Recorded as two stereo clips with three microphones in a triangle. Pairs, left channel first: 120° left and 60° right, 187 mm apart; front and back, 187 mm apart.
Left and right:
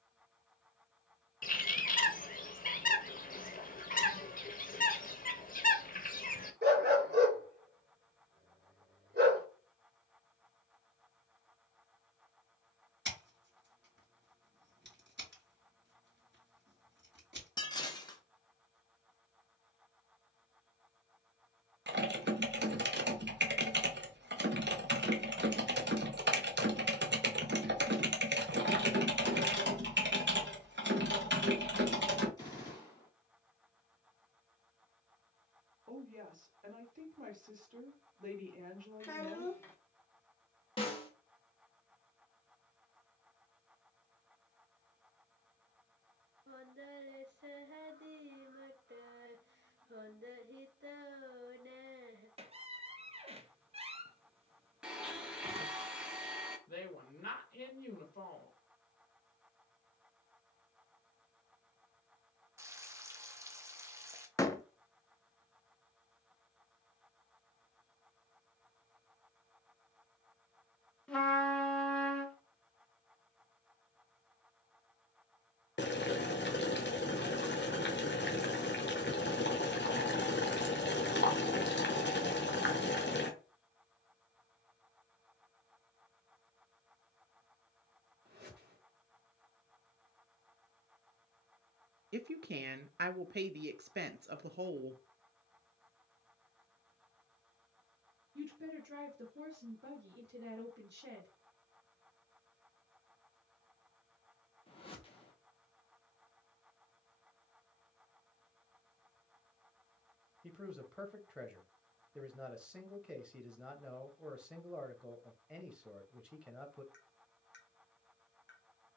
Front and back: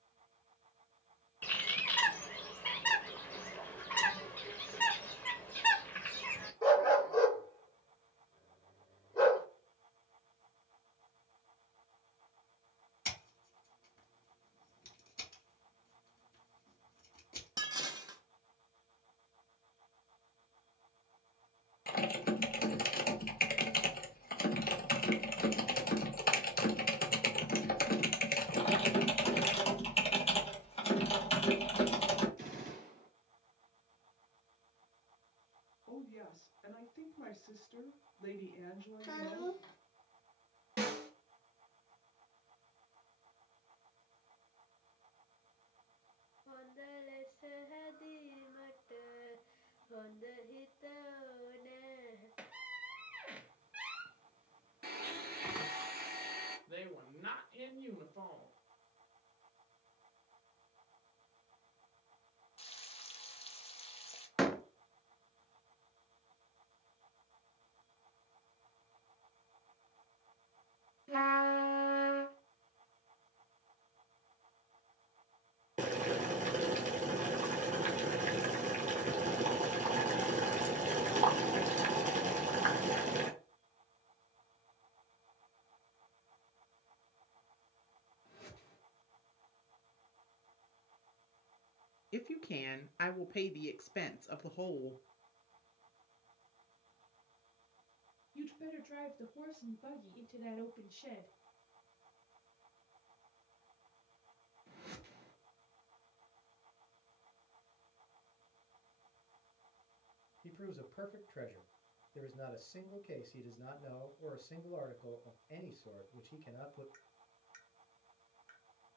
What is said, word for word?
Oh, yes, and I think my sister, Lady Angela, you know. On the shahadi matar, on the hitone. They were not in uniform. If you can, I will pay the expense of the whole. You'd better drive the horse and buggy into that open shed. He proves a perfect treasure. There is not a single case he does not know, or a single article of any sort which he cannot put...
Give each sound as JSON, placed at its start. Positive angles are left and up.
{"t": 1.4, "sound": "a bird", "azimuth_deg": 80, "distance_m": 0.7}
{"t": 6.6, "sound": "a dog barking", "azimuth_deg": -65, "distance_m": 1.9}
{"t": 13.1, "sound": "scissors", "azimuth_deg": -40, "distance_m": 2.0}
{"t": 17.6, "sound": "dishes clattering", "azimuth_deg": 150, "distance_m": 0.7}
{"t": 21.9, "sound": "typing on a keyboard", "azimuth_deg": -40, "distance_m": 0.6}
{"t": 28.6, "sound": "typing on a keyboard", "azimuth_deg": -55, "distance_m": 1.1}
{"t": 32.4, "sound": "a gunshot", "azimuth_deg": 180, "distance_m": 2.0}
{"t": 35.9, "sound": "a woman speaking", "azimuth_deg": -15, "distance_m": 1.6}
{"t": 39.0, "sound": "a child speaking", "azimuth_deg": 50, "distance_m": 0.8}
{"t": 40.8, "sound": "a snare drum", "azimuth_deg": 175, "distance_m": 1.4}
{"t": 46.5, "sound": "singing", "azimuth_deg": -40, "distance_m": 0.9}
{"t": 52.4, "sound": "a squeak", "azimuth_deg": -100, "distance_m": 0.5}
{"t": 54.8, "sound": "a blender", "azimuth_deg": -145, "distance_m": 1.0}
{"t": 56.7, "sound": "a woman speaking", "azimuth_deg": 155, "distance_m": 2.0}
{"t": 62.6, "sound": "frying", "azimuth_deg": 5, "distance_m": 0.6}
{"t": 64.4, "sound": "a door slam", "azimuth_deg": 90, "distance_m": 0.6}
{"t": 71.1, "sound": "a trumpet", "azimuth_deg": -155, "distance_m": 1.0}
{"t": 75.8, "sound": "boiling", "azimuth_deg": 135, "distance_m": 1.0}
{"t": 88.2, "sound": "a whoosh", "azimuth_deg": -30, "distance_m": 1.8}
{"t": 92.1, "sound": "a woman speaking", "azimuth_deg": -30, "distance_m": 0.5}
{"t": 98.3, "sound": "a woman speaking", "azimuth_deg": -45, "distance_m": 1.3}
{"t": 104.7, "sound": "a whoosh", "azimuth_deg": 175, "distance_m": 1.0}
{"t": 110.4, "sound": "a man speaking", "azimuth_deg": 25, "distance_m": 1.0}
{"t": 116.9, "sound": "tapping", "azimuth_deg": 140, "distance_m": 1.2}